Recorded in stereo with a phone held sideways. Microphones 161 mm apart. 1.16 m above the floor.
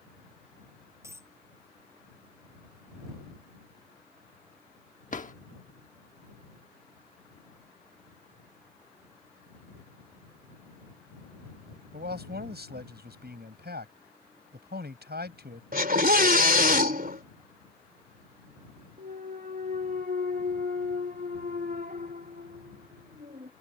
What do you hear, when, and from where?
1.0 s a dropped coin: 15° right (ahead or behind)
5.1 s a drawer: 55° left (ahead or behind)
11.9 s a man speaking: 85° right
15.7 s a scream: 65° right (ahead or behind)
19.0 s a clunk: 60° right (ahead or behind)